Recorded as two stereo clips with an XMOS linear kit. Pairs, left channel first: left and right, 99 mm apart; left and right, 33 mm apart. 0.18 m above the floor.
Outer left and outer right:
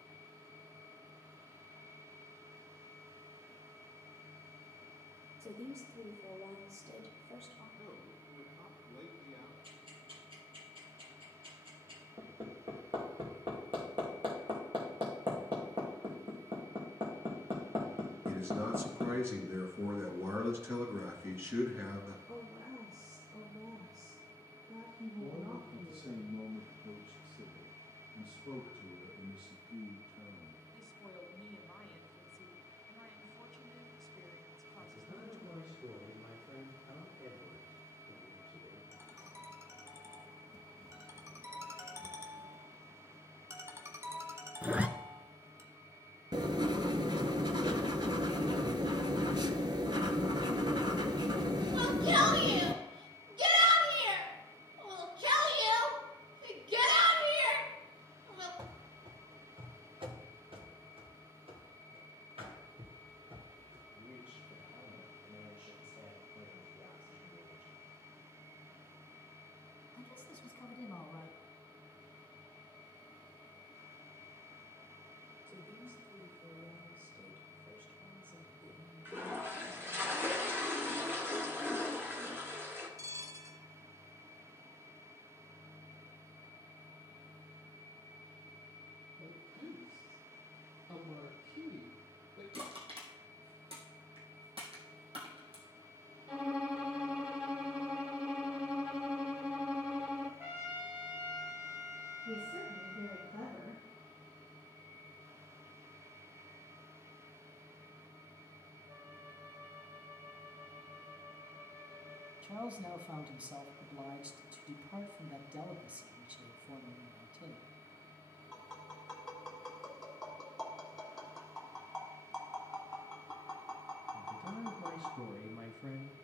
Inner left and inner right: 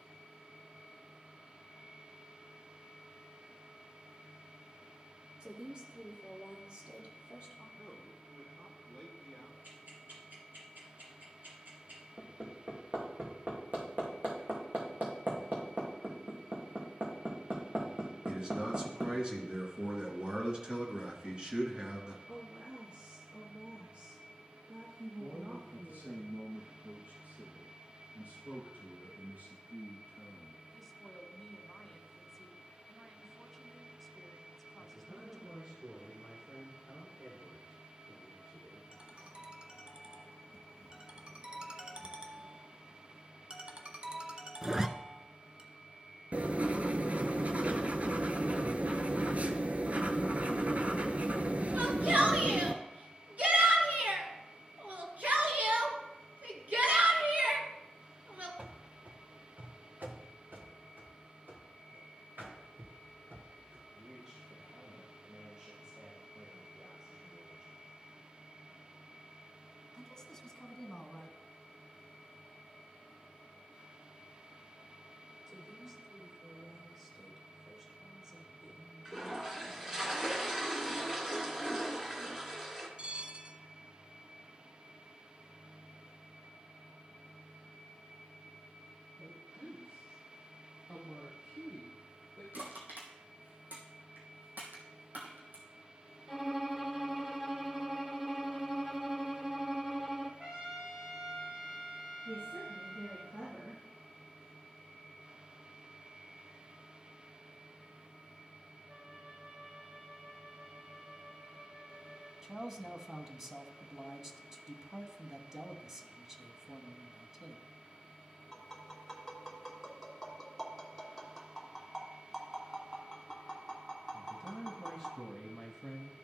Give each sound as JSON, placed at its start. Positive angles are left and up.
{"t": 5.4, "sound": "a woman speaking", "side_deg": -30, "distance_m": 2.5}
{"t": 7.8, "sound": "a man speaking", "side_deg": -40, "distance_m": 2.5}
{"t": 9.6, "sound": "ticking", "side_deg": -70, "distance_m": 4.5}
{"t": 12.2, "sound": "hammering", "side_deg": -55, "distance_m": 3.5}
{"t": 18.3, "sound": "a man speaking", "side_deg": -25, "distance_m": 2.5}
{"t": 22.2, "sound": "a woman speaking", "side_deg": -45, "distance_m": 2.0}
{"t": 25.2, "sound": "a man speaking", "side_deg": -70, "distance_m": 5.5}
{"t": 30.7, "sound": "a woman speaking", "side_deg": 5, "distance_m": 1.0}
{"t": 34.8, "sound": "a man speaking", "side_deg": -30, "distance_m": 3.0}
{"t": 38.9, "sound": "a ringtone", "side_deg": -30, "distance_m": 0.9}
{"t": 44.6, "sound": "a zipper", "side_deg": -15, "distance_m": 0.5}
{"t": 46.3, "sound": "writing", "side_deg": -50, "distance_m": 0.6}
{"t": 51.7, "sound": "a shout", "side_deg": -60, "distance_m": 2.0}
{"t": 58.6, "sound": "running footsteps", "side_deg": -35, "distance_m": 0.8}
{"t": 63.9, "sound": "a man speaking", "side_deg": -40, "distance_m": 3.0}
{"t": 69.9, "sound": "a man speaking", "side_deg": 15, "distance_m": 1.5}
{"t": 75.5, "sound": "a woman speaking", "side_deg": -20, "distance_m": 2.5}
{"t": 79.0, "sound": "a toilet flushing", "side_deg": -25, "distance_m": 2.0}
{"t": 83.0, "sound": "a bell", "side_deg": -35, "distance_m": 0.5}
{"t": 89.2, "sound": "a woman speaking", "side_deg": -70, "distance_m": 3.5}
{"t": 92.5, "sound": "crushing", "side_deg": -80, "distance_m": 2.5}
{"t": 96.3, "sound": "a violin", "side_deg": -10, "distance_m": 1.2}
{"t": 100.4, "sound": "a trumpet", "side_deg": -25, "distance_m": 3.0}
{"t": 102.2, "sound": "a woman speaking", "side_deg": -55, "distance_m": 4.0}
{"t": 108.9, "sound": "a flute", "side_deg": -45, "distance_m": 4.0}
{"t": 112.4, "sound": "a man speaking", "side_deg": -15, "distance_m": 1.0}
{"t": 118.5, "sound": "tapping", "side_deg": 0, "distance_m": 2.0}
{"t": 124.1, "sound": "a man speaking", "side_deg": -5, "distance_m": 1.0}